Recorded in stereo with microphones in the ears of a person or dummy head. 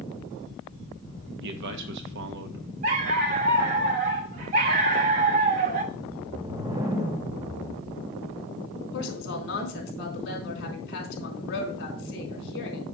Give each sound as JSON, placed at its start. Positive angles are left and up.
{"t": 1.4, "sound": "a man speaking", "side_deg": -65, "distance_m": 1.8}
{"t": 2.8, "sound": "a dog barking", "side_deg": -40, "distance_m": 1.0}
{"t": 5.9, "sound": "a whoosh", "side_deg": -20, "distance_m": 1.1}
{"t": 8.9, "sound": "a woman speaking", "side_deg": 55, "distance_m": 4.0}